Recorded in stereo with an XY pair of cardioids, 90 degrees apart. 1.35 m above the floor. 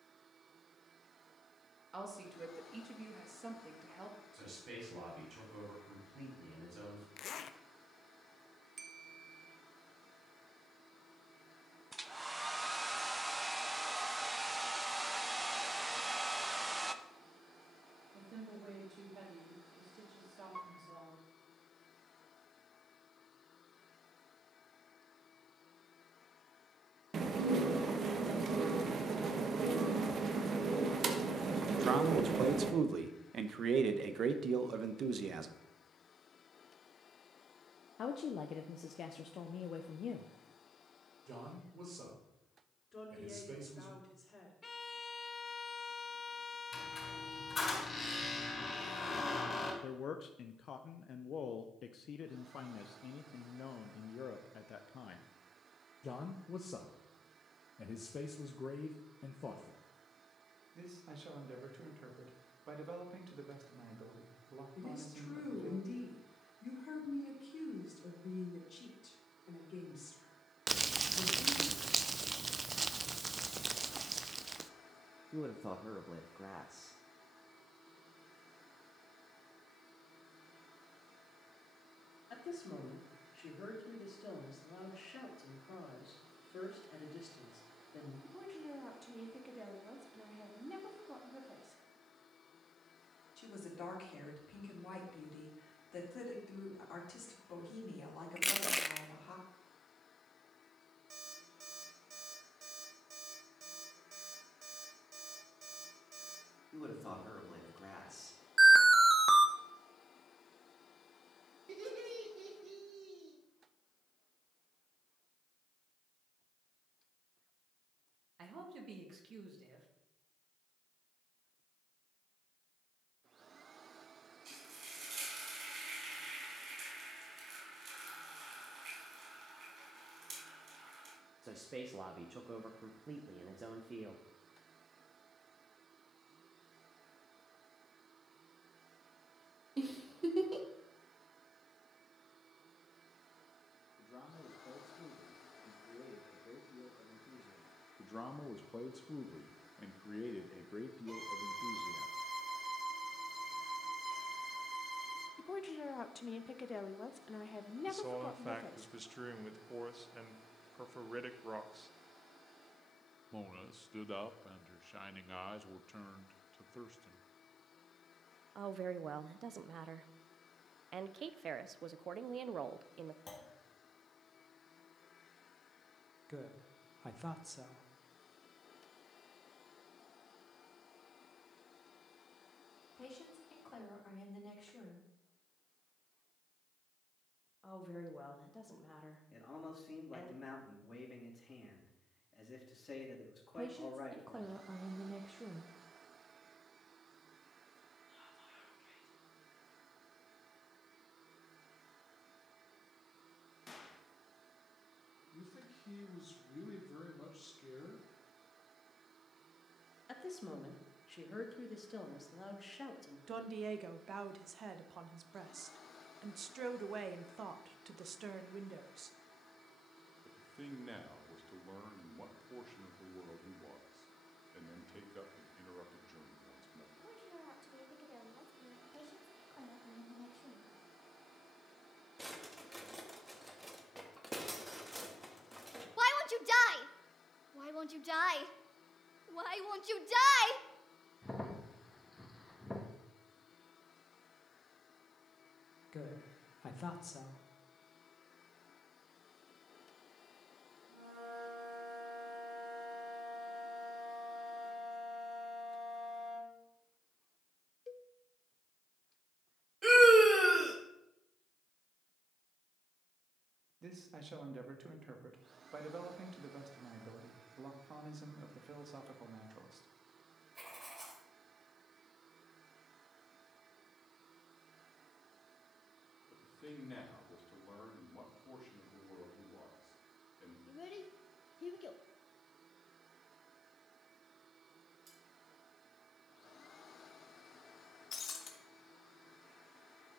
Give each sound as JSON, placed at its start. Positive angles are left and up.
{"t": 1.9, "sound": "a woman speaking", "azimuth_deg": -40, "distance_m": 2.5}
{"t": 4.3, "sound": "a man speaking", "azimuth_deg": -70, "distance_m": 4.0}
{"t": 7.2, "sound": "a zipper", "azimuth_deg": 70, "distance_m": 0.5}
{"t": 8.8, "sound": "a bell", "azimuth_deg": -35, "distance_m": 1.2}
{"t": 11.9, "sound": "a hair dryer", "azimuth_deg": -20, "distance_m": 0.6}
{"t": 18.1, "sound": "a woman speaking", "azimuth_deg": -65, "distance_m": 2.5}
{"t": 20.6, "sound": "a piano", "azimuth_deg": -20, "distance_m": 0.6}
{"t": 27.1, "sound": "dishes clattering", "azimuth_deg": -65, "distance_m": 0.9}
{"t": 31.7, "sound": "a man speaking", "azimuth_deg": -70, "distance_m": 0.8}
{"t": 38.0, "sound": "a woman speaking", "azimuth_deg": 65, "distance_m": 0.7}
{"t": 41.3, "sound": "a man speaking", "azimuth_deg": -60, "distance_m": 3.0}
{"t": 42.9, "sound": "a woman speaking", "azimuth_deg": 35, "distance_m": 4.0}
{"t": 44.6, "sound": "a violin", "azimuth_deg": 30, "distance_m": 0.5}
{"t": 46.7, "sound": "a squeak", "azimuth_deg": 35, "distance_m": 4.0}
{"t": 49.8, "sound": "a man speaking", "azimuth_deg": 65, "distance_m": 0.6}
{"t": 56.0, "sound": "a man speaking", "azimuth_deg": 40, "distance_m": 0.9}
{"t": 60.8, "sound": "a man speaking", "azimuth_deg": -60, "distance_m": 2.0}
{"t": 64.8, "sound": "a woman speaking", "azimuth_deg": 55, "distance_m": 3.0}
{"t": 70.7, "sound": "crumpling", "azimuth_deg": -35, "distance_m": 0.5}
{"t": 75.3, "sound": "a man speaking", "azimuth_deg": -5, "distance_m": 0.7}
{"t": 82.3, "sound": "a woman speaking", "azimuth_deg": 70, "distance_m": 3.0}
{"t": 88.2, "sound": "a woman speaking", "azimuth_deg": -10, "distance_m": 2.5}
{"t": 93.4, "sound": "a woman speaking", "azimuth_deg": 70, "distance_m": 3.0}
{"t": 98.4, "sound": "crushing", "azimuth_deg": 0, "distance_m": 0.5}
{"t": 101.1, "sound": "an alarm clock", "azimuth_deg": -65, "distance_m": 3.5}
{"t": 106.7, "sound": "a man speaking", "azimuth_deg": 20, "distance_m": 3.0}
{"t": 108.6, "sound": "an alarm", "azimuth_deg": -35, "distance_m": 1.0}
{"t": 111.7, "sound": "laughter", "azimuth_deg": -70, "distance_m": 2.5}
{"t": 118.4, "sound": "a man speaking", "azimuth_deg": -70, "distance_m": 1.7}
{"t": 124.5, "sound": "frying", "azimuth_deg": -65, "distance_m": 4.0}
{"t": 131.4, "sound": "a man speaking", "azimuth_deg": -40, "distance_m": 0.9}
{"t": 139.8, "sound": "a giggle", "azimuth_deg": -30, "distance_m": 1.5}
{"t": 144.0, "sound": "a man speaking", "azimuth_deg": 35, "distance_m": 1.3}
{"t": 148.0, "sound": "a man speaking", "azimuth_deg": 15, "distance_m": 0.8}
{"t": 151.1, "sound": "a violin", "azimuth_deg": -30, "distance_m": 1.7}
{"t": 155.4, "sound": "a woman speaking", "azimuth_deg": 35, "distance_m": 0.9}
{"t": 157.9, "sound": "a man speaking", "azimuth_deg": -20, "distance_m": 0.9}
{"t": 163.3, "sound": "a man speaking", "azimuth_deg": -5, "distance_m": 0.6}
{"t": 168.6, "sound": "a woman speaking", "azimuth_deg": -65, "distance_m": 0.5}
{"t": 173.3, "sound": "a clunk", "azimuth_deg": 35, "distance_m": 1.5}
{"t": 176.3, "sound": "a woman speaking", "azimuth_deg": -10, "distance_m": 1.0}
{"t": 183.0, "sound": "a woman speaking", "azimuth_deg": 40, "distance_m": 3.5}
{"t": 187.6, "sound": "a woman speaking", "azimuth_deg": 10, "distance_m": 2.0}
{"t": 189.3, "sound": "a man speaking", "azimuth_deg": 35, "distance_m": 3.5}
{"t": 193.5, "sound": "a woman speaking", "azimuth_deg": -20, "distance_m": 0.7}
{"t": 198.1, "sound": "whispering", "azimuth_deg": 15, "distance_m": 1.8}
{"t": 203.7, "sound": "a gunshot", "azimuth_deg": 30, "distance_m": 1.2}
{"t": 205.3, "sound": "a man speaking", "azimuth_deg": 30, "distance_m": 1.5}
{"t": 210.1, "sound": "a woman speaking", "azimuth_deg": 25, "distance_m": 1.7}
{"t": 213.3, "sound": "a woman speaking", "azimuth_deg": -60, "distance_m": 0.9}
{"t": 220.2, "sound": "a man speaking", "azimuth_deg": -20, "distance_m": 1.5}
{"t": 227.0, "sound": "a woman speaking", "azimuth_deg": -20, "distance_m": 1.8}
{"t": 228.9, "sound": "a woman speaking", "azimuth_deg": 5, "distance_m": 3.0}
{"t": 232.2, "sound": "a drawer", "azimuth_deg": -10, "distance_m": 1.4}
{"t": 236.0, "sound": "a shout", "azimuth_deg": 5, "distance_m": 0.6}
{"t": 241.2, "sound": "a crack", "azimuth_deg": 10, "distance_m": 1.2}
{"t": 245.9, "sound": "a woman speaking", "azimuth_deg": 55, "distance_m": 1.5}
{"t": 250.9, "sound": "a flute", "azimuth_deg": -65, "distance_m": 4.0}
{"t": 257.9, "sound": "a cowbell", "azimuth_deg": 30, "distance_m": 0.7}
{"t": 259.8, "sound": "a scream", "azimuth_deg": -40, "distance_m": 2.5}
{"t": 263.8, "sound": "a man speaking", "azimuth_deg": -50, "distance_m": 1.6}
{"t": 270.6, "sound": "writing", "azimuth_deg": -30, "distance_m": 2.5}
{"t": 276.3, "sound": "a man speaking", "azimuth_deg": 35, "distance_m": 3.0}
{"t": 280.7, "sound": "a child speaking", "azimuth_deg": 45, "distance_m": 0.7}
{"t": 285.1, "sound": "cutlery clinking", "azimuth_deg": -55, "distance_m": 2.0}
{"t": 288.1, "sound": "breaking glass", "azimuth_deg": 60, "distance_m": 1.3}